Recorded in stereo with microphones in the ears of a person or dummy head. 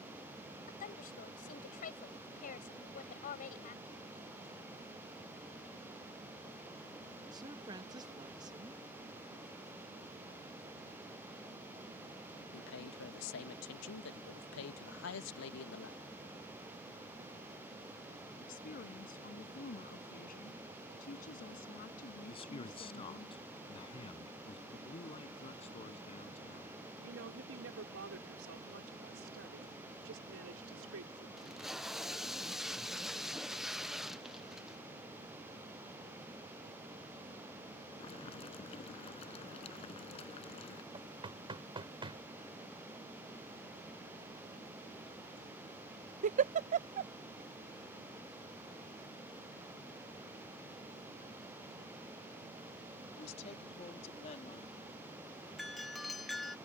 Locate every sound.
0.7 s a woman speaking: 45° left (ahead or behind)
7.3 s a woman speaking: 20° right (ahead or behind)
12.5 s a man speaking: 70° left (ahead or behind)
18.4 s a woman speaking: 45° left (ahead or behind)
22.3 s a man speaking: 25° left (ahead or behind)
24.7 s a man speaking: 30° left (ahead or behind)
27.0 s a woman speaking: 80° right
31.4 s tape being pulled: 5° right (ahead or behind)
38.0 s boiling: 30° left (ahead or behind)
40.9 s knocking: 25° right (ahead or behind)
46.2 s a giggle: 40° right (ahead or behind)
53.1 s a woman speaking: 40° left (ahead or behind)
55.6 s a doorbell: 5° right (ahead or behind)